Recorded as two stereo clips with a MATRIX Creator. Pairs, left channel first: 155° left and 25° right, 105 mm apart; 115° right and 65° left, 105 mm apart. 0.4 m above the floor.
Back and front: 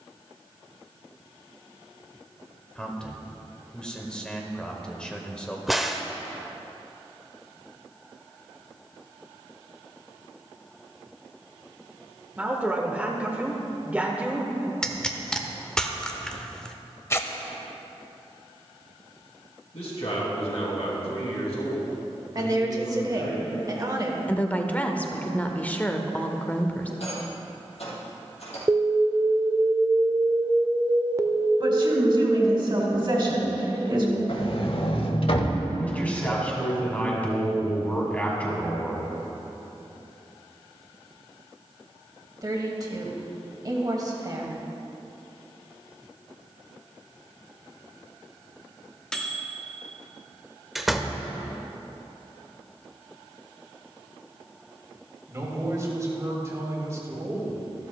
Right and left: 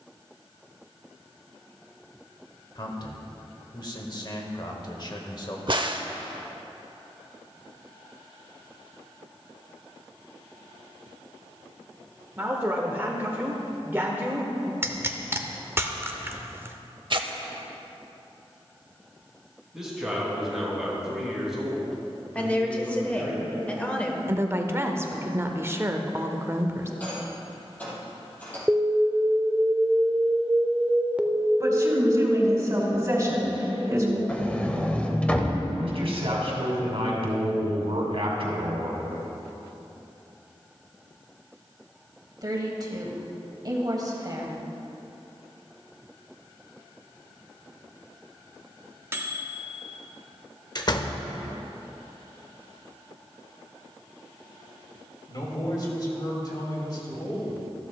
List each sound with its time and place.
2.8 s a man speaking: 125° right, 1.3 m
5.7 s a crack: 65° left, 0.6 m
12.4 s a woman speaking: 30° left, 1.0 m
14.8 s a pop: 85° left, 0.7 m
17.1 s tearing paper: 95° left, 0.7 m
19.7 s a man speaking: 155° left, 3.5 m
22.4 s a woman speaking: 45° right, 1.5 m
24.3 s a woman speaking: 100° left, 0.8 m
27.0 s a rattle: 170° left, 3 m
28.7 s an alarm: 5° left, 0.6 m
31.6 s a woman speaking: 10° left, 2.5 m
34.3 s a sliding door: 170° left, 0.9 m
35.8 s a man speaking: 85° left, 2.5 m
42.4 s a woman speaking: 25° left, 1.8 m
49.1 s a microwave: 85° left, 0.8 m
50.8 s a door slam: 110° right, 0.6 m
55.3 s a man speaking: 75° right, 2.5 m